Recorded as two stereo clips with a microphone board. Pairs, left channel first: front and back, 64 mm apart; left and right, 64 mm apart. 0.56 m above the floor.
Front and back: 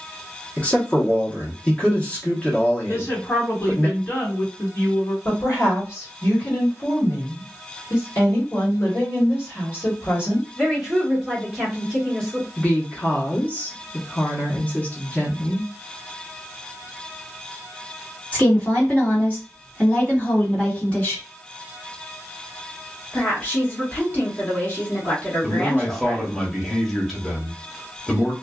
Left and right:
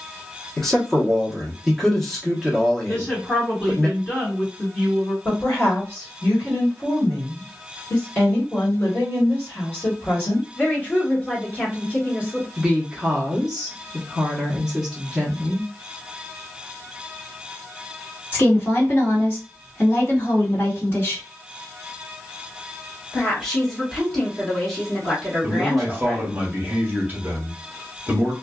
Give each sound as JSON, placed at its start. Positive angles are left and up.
{"t": 0.6, "sound": "a man speaking", "azimuth_deg": 5, "distance_m": 1.0}
{"t": 2.9, "sound": "a woman speaking", "azimuth_deg": 35, "distance_m": 1.7}
{"t": 5.2, "sound": "a woman speaking", "azimuth_deg": 35, "distance_m": 1.4}
{"t": 10.6, "sound": "a woman speaking", "azimuth_deg": 110, "distance_m": 1.3}
{"t": 12.6, "sound": "a woman speaking", "azimuth_deg": -20, "distance_m": 0.9}
{"t": 18.3, "sound": "a woman speaking", "azimuth_deg": 55, "distance_m": 1.7}
{"t": 23.1, "sound": "a woman speaking", "azimuth_deg": 0, "distance_m": 1.2}
{"t": 25.4, "sound": "a man speaking", "azimuth_deg": -85, "distance_m": 0.8}